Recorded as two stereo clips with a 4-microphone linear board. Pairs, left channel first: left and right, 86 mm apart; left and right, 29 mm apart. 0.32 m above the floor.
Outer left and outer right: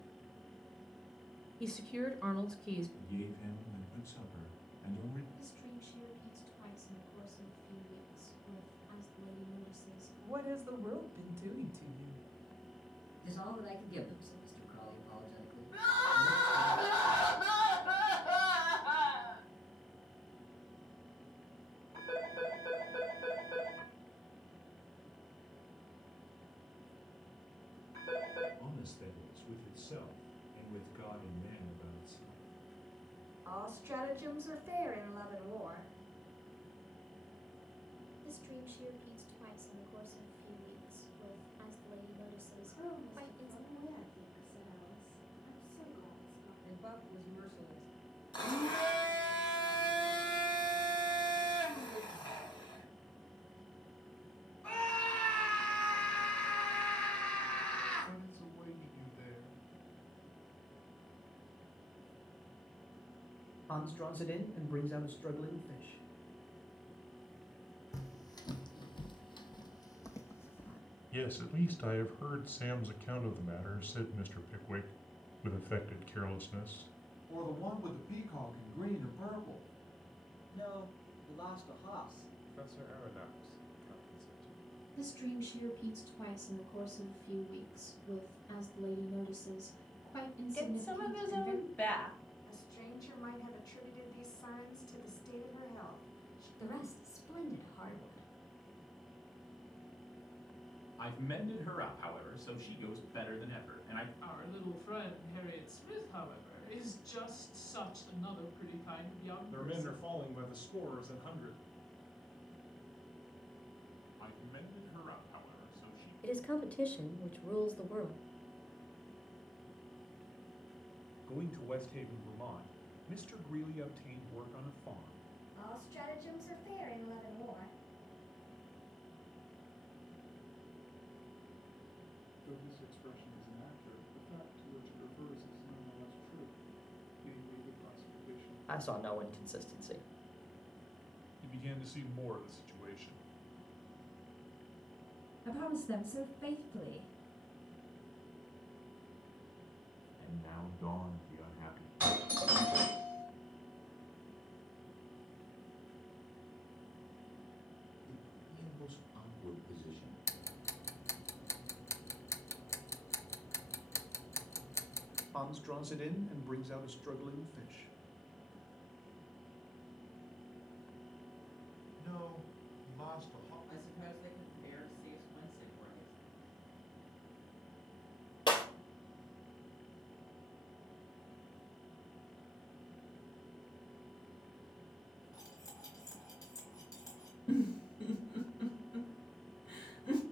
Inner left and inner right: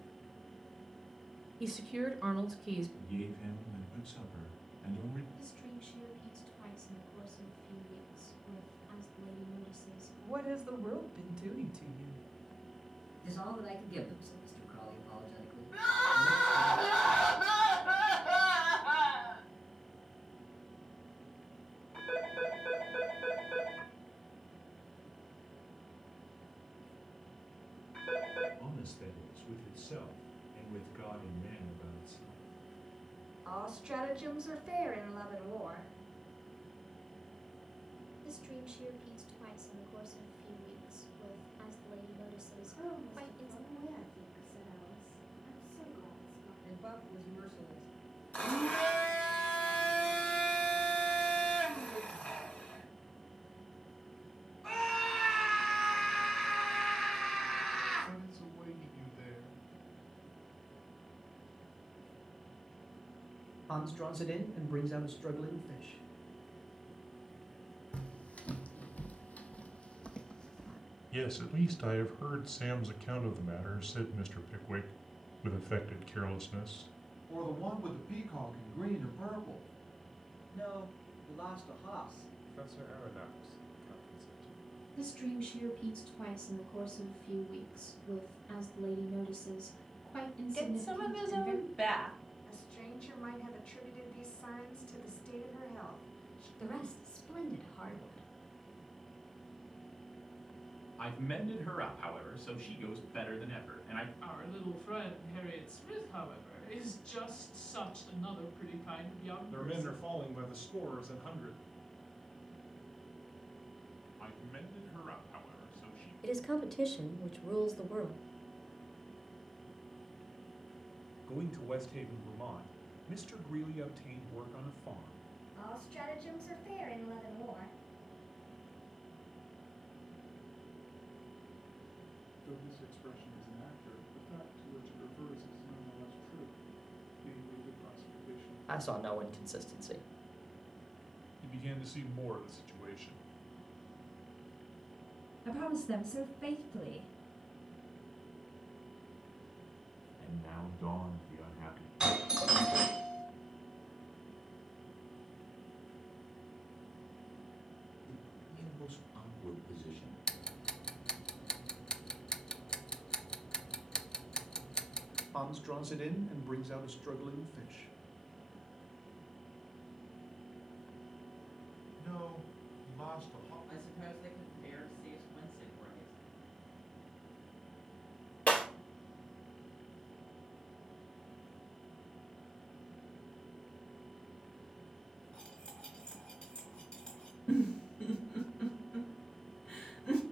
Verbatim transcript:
He secured Arnold's keys. He gave him a good supper, and only this drink she repeats twice in the course of a few weeks, with, as the lady notices. What has the world been doing to you? Is all that I can give them, said Mister Crawley apologetically. Honest, that is, with itself, and with God and man about itself. All stratagems are fair in love and war. This dream she repeats twice in the course of a few weeks, with, as the lady notices, oh, quite incidentally, I think, said Alice. I'm so glad it's not. And Buck was merciless. Hans draws it in and brings out a struggling fish. Yes, at least I have heard Sam's account of the matter, said Mister Pickwick, with affected carelessness. Or the one with the peacock in green or purple. No, the lost a hoss. Professor Aronnax, Captain said. This dream she repeats twice in the course of a few weeks, with, as the lady notices, quite insignificant. Get some of those on her back. Stranger might have attributed these signs to the state of her health. The rest is splendid hardware. I've mended her up, however, so she goes better than ever, and I... Our little friend, Harriet Smith, however, is just such another pretty kind of young person. Their men are falling by the scores and hundreds. I've mended her up, however, so she... It is competition which rules the world. Going to West Haven, Vermont, Mister Greeley obtained work on a farm. All stratagems are fair in love and war. Though this expression is inaccurate, the fact to which it refers is nonetheless true, being the classification. I saw no inconsistency. He began to see more of the situation. I promised them so faithfully. And now dawned the unhappy. In a most awkward position. Hans draws it in and brings out a struggling fish. No, lost a hawk. I suppose they could bear to see us Wednesday for it.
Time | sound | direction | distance
1.6 | a woman speaking | 10° left (ahead or behind) | 0.9 m
3.0 | a man speaking | 35° left (ahead or behind) | 2.5 m
5.4 | a woman speaking | 40° left (ahead or behind) | 3.5 m
10.2 | a woman speaking | 30° right (ahead or behind) | 1.2 m
13.2 | a man speaking | 75° left (ahead or behind) | 4 m
15.7 | crying | 55° left (ahead or behind) | 5 m
21.9 | a phone ringing | 45° left (ahead or behind) | 5 m
28.6 | a man speaking | 60° left (ahead or behind) | 2.5 m
33.5 | a woman speaking | 25° right (ahead or behind) | 1.5 m
38.2 | a woman speaking | 25° right (ahead or behind) | 1.2 m
42.5 | a woman speaking | 65° left (ahead or behind) | 3 m
46.6 | a woman speaking | centre (ahead or behind) | 1.3 m
48.3 | a blender | 70° left (ahead or behind) | 1.9 m
54.6 | a scream | 15° left (ahead or behind) | 2.5 m
58.0 | a man speaking | 30° left (ahead or behind) | 1.6 m
63.7 | a man speaking | 20° left (ahead or behind) | 0.9 m
67.9 | footsteps | 40° left (ahead or behind) | 1.1 m
71.1 | a man speaking | 20° left (ahead or behind) | 1.2 m
77.3 | a man speaking | 45° left (ahead or behind) | 2.5 m
80.5 | a man speaking | 65° left (ahead or behind) | 4 m
82.5 | a man speaking | 5° left (ahead or behind) | 1.3 m
85.0 | a woman speaking | 40° left (ahead or behind) | 5 m
90.5 | a woman speaking | 20° left (ahead or behind) | 2 m
92.5 | a woman speaking | 50° left (ahead or behind) | 2.5 m
96.6 | a woman speaking | 40° left (ahead or behind) | 1.8 m
101.0 | a man speaking | 45° left (ahead or behind) | 2.5 m
104.2 | a woman speaking | 45° left (ahead or behind) | 2.5 m
109.5 | a man speaking | 60° left (ahead or behind) | 3.5 m
114.2 | a man speaking | 55° left (ahead or behind) | 1.7 m
116.2 | a woman speaking | 15° left (ahead or behind) | 1.0 m
121.3 | a man speaking | 15° left (ahead or behind) | 1.0 m
125.5 | a woman speaking | 35° left (ahead or behind) | 4.5 m
132.4 | a man speaking | 70° left (ahead or behind) | 3 m
138.7 | a man speaking | 15° left (ahead or behind) | 0.9 m
141.4 | a man speaking | 5° left (ahead or behind) | 1.1 m
145.4 | a woman speaking | 30° left (ahead or behind) | 3.5 m
150.2 | a man speaking | 30° left (ahead or behind) | 2 m
152.0 | a doorbell | 20° right (ahead or behind) | 1.9 m
158.1 | a man speaking | 70° left (ahead or behind) | 4 m
160.3 | ticking | 35° left (ahead or behind) | 0.5 m
165.3 | a man speaking | centre (ahead or behind) | 1.1 m
172.0 | a man speaking | 55° left (ahead or behind) | 3 m
173.7 | a woman speaking | 40° left (ahead or behind) | 2.5 m
178.5 | breaking glass | 65° left (ahead or behind) | 2.5 m
185.3 | cutlery clinking | 45° left (ahead or behind) | 2 m
187.5 | a giggle | 75° left (ahead or behind) | 4 m